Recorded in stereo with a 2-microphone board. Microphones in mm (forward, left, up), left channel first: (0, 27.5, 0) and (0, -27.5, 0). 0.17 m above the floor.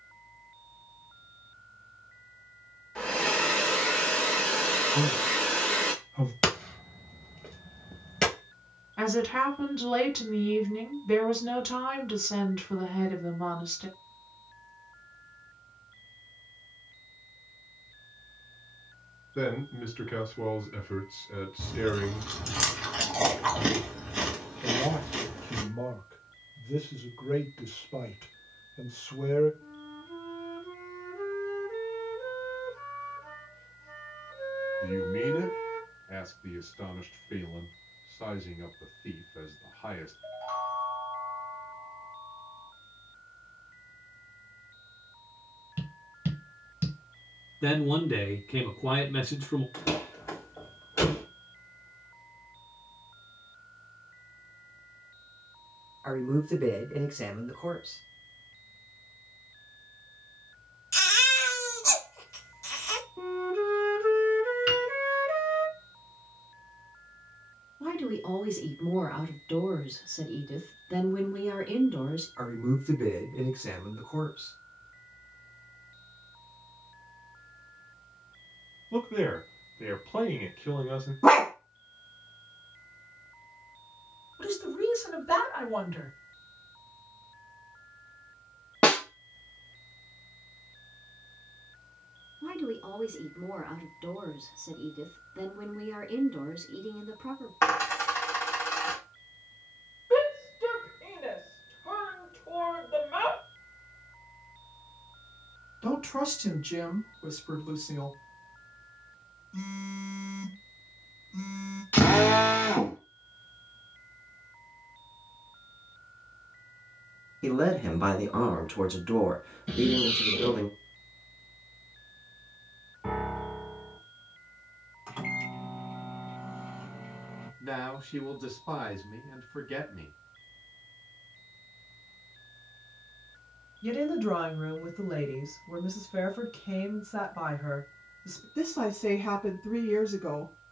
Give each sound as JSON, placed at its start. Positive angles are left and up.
{"t": 3.0, "sound": "a hair dryer", "side_deg": 25, "distance_m": 1.6}
{"t": 4.9, "sound": "a man speaking", "side_deg": 25, "distance_m": 1.2}
{"t": 6.4, "sound": "hammering", "side_deg": 15, "distance_m": 0.8}
{"t": 9.0, "sound": "a woman speaking", "side_deg": -5, "distance_m": 1.8}
{"t": 19.4, "sound": "a man speaking", "side_deg": 30, "distance_m": 1.9}
{"t": 21.6, "sound": "chewing", "side_deg": -10, "distance_m": 1.0}
{"t": 24.6, "sound": "a man speaking", "side_deg": 55, "distance_m": 1.8}
{"t": 29.6, "sound": "a flute", "side_deg": 40, "distance_m": 1.4}
{"t": 34.8, "sound": "a man speaking", "side_deg": 35, "distance_m": 1.7}
{"t": 40.2, "sound": "a chime", "side_deg": -50, "distance_m": 0.7}
{"t": 45.8, "sound": "tapping", "side_deg": -35, "distance_m": 1.1}
{"t": 47.6, "sound": "a man speaking", "side_deg": 40, "distance_m": 1.9}
{"t": 49.7, "sound": "a door slam", "side_deg": 55, "distance_m": 1.9}
{"t": 56.0, "sound": "a man speaking", "side_deg": -20, "distance_m": 1.1}
{"t": 60.9, "sound": "a baby crying", "side_deg": 60, "distance_m": 2.0}
{"t": 63.2, "sound": "a flute", "side_deg": -30, "distance_m": 0.7}
{"t": 64.7, "sound": "a piano", "side_deg": -10, "distance_m": 1.1}
{"t": 67.8, "sound": "a woman speaking", "side_deg": 25, "distance_m": 1.5}
{"t": 72.4, "sound": "a man speaking", "side_deg": 25, "distance_m": 1.4}
{"t": 78.9, "sound": "a man speaking", "side_deg": 20, "distance_m": 1.1}
{"t": 81.2, "sound": "a dog barking", "side_deg": 15, "distance_m": 0.6}
{"t": 84.4, "sound": "a woman speaking", "side_deg": 50, "distance_m": 2.0}
{"t": 88.8, "sound": "a snare drum", "side_deg": 25, "distance_m": 0.9}
{"t": 92.4, "sound": "a woman speaking", "side_deg": -15, "distance_m": 1.3}
{"t": 97.6, "sound": "a dropped coin", "side_deg": 55, "distance_m": 1.3}
{"t": 100.1, "sound": "a shout", "side_deg": 50, "distance_m": 1.5}
{"t": 105.8, "sound": "a woman speaking", "side_deg": 20, "distance_m": 1.5}
{"t": 109.5, "sound": "a phone buzzing", "side_deg": 25, "distance_m": 1.8}
{"t": 111.9, "sound": "a drill", "side_deg": 40, "distance_m": 0.9}
{"t": 117.4, "sound": "a man speaking", "side_deg": 5, "distance_m": 1.7}
{"t": 119.7, "sound": "a squeak", "side_deg": 25, "distance_m": 1.3}
{"t": 123.0, "sound": "a piano", "side_deg": -5, "distance_m": 1.1}
{"t": 125.1, "sound": "a microwave", "side_deg": -15, "distance_m": 0.8}
{"t": 127.6, "sound": "a man speaking", "side_deg": 5, "distance_m": 1.5}
{"t": 133.8, "sound": "a woman speaking", "side_deg": 15, "distance_m": 1.2}
{"t": 138.6, "sound": "a woman speaking", "side_deg": 25, "distance_m": 1.5}